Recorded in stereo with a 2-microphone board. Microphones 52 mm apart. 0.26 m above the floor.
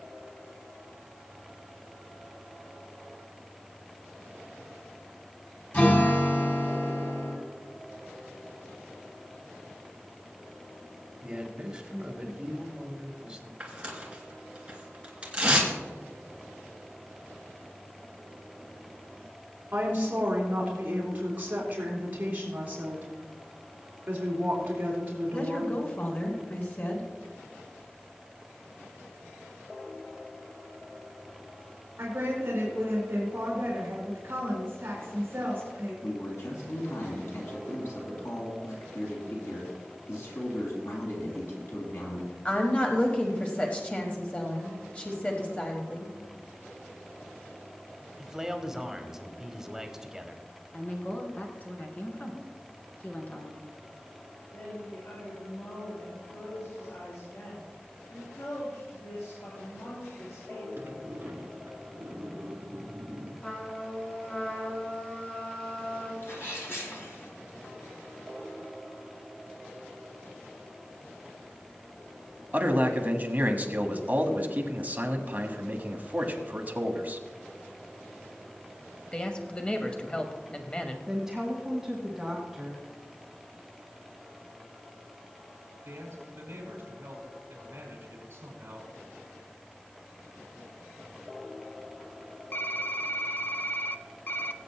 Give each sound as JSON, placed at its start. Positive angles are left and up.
{"t": 5.7, "sound": "a guitar", "side_deg": 40, "distance_m": 2.0}
{"t": 11.2, "sound": "a man speaking", "side_deg": -15, "distance_m": 1.5}
{"t": 13.6, "sound": "tearing paper", "side_deg": -20, "distance_m": 2.5}
{"t": 19.7, "sound": "a woman speaking", "side_deg": -35, "distance_m": 5.5}
{"t": 25.3, "sound": "a woman speaking", "side_deg": 45, "distance_m": 2.5}
{"t": 32.0, "sound": "a woman speaking", "side_deg": -50, "distance_m": 4.0}
{"t": 36.0, "sound": "a man speaking", "side_deg": 60, "distance_m": 3.0}
{"t": 42.5, "sound": "a woman speaking", "side_deg": 25, "distance_m": 1.3}
{"t": 48.2, "sound": "a man speaking", "side_deg": -10, "distance_m": 1.0}
{"t": 50.7, "sound": "a woman speaking", "side_deg": 35, "distance_m": 2.5}
{"t": 54.5, "sound": "a woman speaking", "side_deg": 75, "distance_m": 5.0}
{"t": 60.8, "sound": "a sliding door", "side_deg": -45, "distance_m": 1.9}
{"t": 63.4, "sound": "a trumpet", "side_deg": 25, "distance_m": 3.0}
{"t": 66.2, "sound": "a sneeze", "side_deg": 55, "distance_m": 4.0}
{"t": 72.5, "sound": "a man speaking", "side_deg": -35, "distance_m": 1.3}
{"t": 79.1, "sound": "a man speaking", "side_deg": 20, "distance_m": 0.9}
{"t": 81.1, "sound": "a woman speaking", "side_deg": -10, "distance_m": 2.0}
{"t": 85.8, "sound": "a man speaking", "side_deg": -50, "distance_m": 5.0}
{"t": 92.5, "sound": "typing on a keyboard", "side_deg": 45, "distance_m": 0.6}